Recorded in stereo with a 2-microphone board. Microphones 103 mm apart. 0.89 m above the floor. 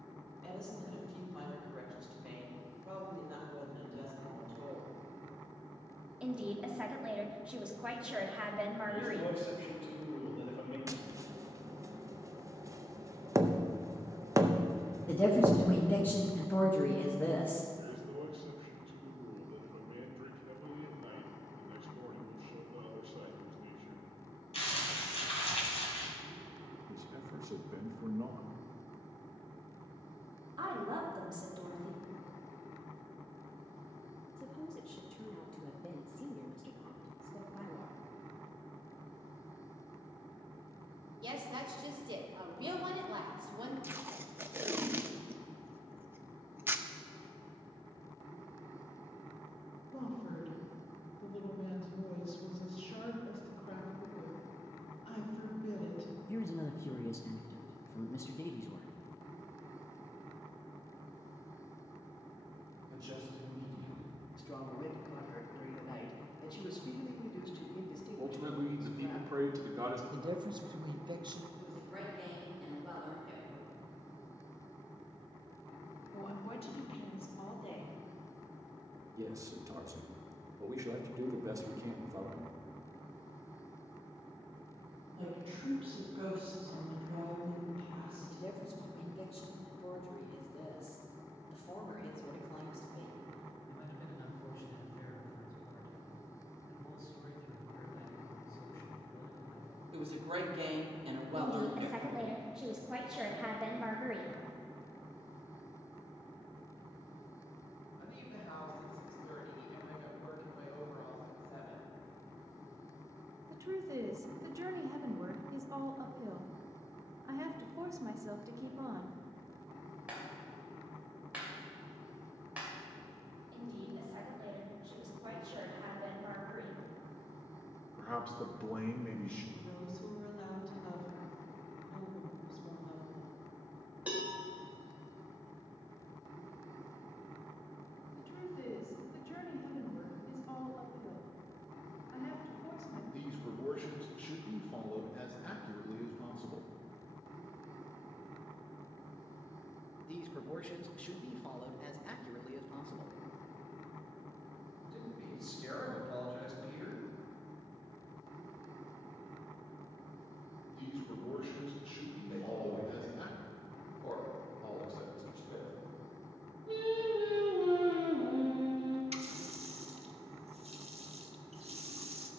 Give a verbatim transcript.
Edison had a few minor corrections to make, probably not more than a dozen in all total. Indeed, a second later, she was quite sure it had been There is no Marguerite. exception to the rule that if a ma- The difference between fiction and forgery is this. There is no exception to the rule that if a man drink heavily at night, the next morning will show the other side to his nature. His efforts have been for naught. I love them, said Dorothy. Suppose it should turn out to have been Senior Mister Poppet, spoke Bywater. Yes, that's just it. A real one at last. One. Lawford, the little man's voice was as sharp as the crack of a whip. I forbid it. Here is another curious anecdote from Mister Davies' work. A just and medium, strong wind caught her during the night, and she was speedily reduced to indistinguishable. Ultimately, the people prayed to the goddess. The difference between fiction. It was a great game, and the butler kept her word. Oh, I'm going to do penance all day. Yes, said Tarzan, but we shall have to do the best we can without him. Like troops of ghosts on the dry wind past. The difference between fiction and forgery is this. The former is what it claims to be. It might have been an unfortunate affair for his part, and the whole story could have occurred by anyone socially or otherwise. It was a great game and a well-earned victory. Indeed, a second later, she was quite sure it had been Marguerite. I leave the house at six thirty, and I'm at work in my overalls at seven. The truth is, the journey heavenward is all uphill. I have to force myself to keep on. Indeed, a second later, she was quite sure it had been Marguerite. Perhaps the blame may be sh- Those who were allowed to love her, no one was more lovable. The truth is, the journey heavenward is all uphill. I have to force myself. These proportions should be followed as accurately as possible. These proportions should be followed as accurately as possible. I didn't mean to scare him, apologized Peter. These proportions should be followed as accurate. Or all except Mister Smith.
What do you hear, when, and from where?
0.4 s a woman speaking: 10° left (ahead or behind), 3 m; by 5.0 s 35° right (ahead or behind), 4 m
6.2 s a woman speaking: 10° right (ahead or behind), 1.4 m
8.9 s a man speaking: 70° left (ahead or behind), 4 m
10.9 s tapping: 30° right (ahead or behind), 0.5 m
15.1 s a woman speaking: 20° left (ahead or behind), 1.1 m
17.8 s a man speaking: 70° right (ahead or behind), 1.9 m
24.5 s crumpling: 75° left (ahead or behind), 2.5 m
26.9 s a man speaking: 30° right (ahead or behind), 0.7 m
30.6 s a woman speaking: 40° right (ahead or behind), 1.6 m
34.4 s a woman speaking: 5° left (ahead or behind), 0.8 m
41.2 s a woman speaking: 45° right (ahead or behind), 1.4 m
43.8 s tape being pulled: 20° right (ahead or behind), 0.5 m
49.9 s a woman speaking: 85° left, 2.5 m
56.3 s a man speaking: 25° left (ahead or behind), 0.5 m
62.9 s a man speaking: 40° right (ahead or behind), 3.5 m
64.3 s a man speaking: 45° left (ahead or behind), 1.9 m
68.2 s a man speaking: 30° right (ahead or behind), 0.8 m
70.1 s a woman speaking: 45° right (ahead or behind), 0.8 m
71.6 s a woman speaking: centre (ahead or behind), 3 m
76.1 s a woman speaking: 65° left (ahead or behind), 1.8 m
79.2 s a man speaking: 30° right (ahead or behind), 1.0 m
85.2 s a woman speaking: 70° right (ahead or behind), 3 m
88.3 s a woman speaking: 75° left (ahead or behind), 2.5 m
93.7 s a man speaking: 30° left (ahead or behind), 2.0 m
99.9 s a woman speaking: 70° right (ahead or behind), 1.7 m
101.4 s a woman speaking: 10° right (ahead or behind), 0.9 m
108.0 s a woman speaking: 55° left (ahead or behind), 3.5 m
113.5 s a woman speaking: 30° right (ahead or behind), 0.8 m
120.1 s a clap: 15° right (ahead or behind), 2.5 m
123.5 s a woman speaking: 45° right (ahead or behind), 3.5 m
128.0 s a man speaking: 10° left (ahead or behind), 0.7 m
129.5 s a woman speaking: 60° left (ahead or behind), 2.5 m
134.1 s a cowbell: 15° right (ahead or behind), 1.9 m
138.2 s a woman speaking: 30° left (ahead or behind), 2 m
143.1 s a man speaking: 15° left (ahead or behind), 0.9 m
150.1 s a man speaking: 10° left (ahead or behind), 0.8 m
154.8 s a man speaking: 5° left (ahead or behind), 3.5 m
160.7 s a man speaking: 75° left (ahead or behind), 3 m
162.3 s a man speaking: 50° left (ahead or behind), 2.5 m
166.7 s singing: 55° right (ahead or behind), 2 m
169.1 s a running tap: 90° right, 0.7 m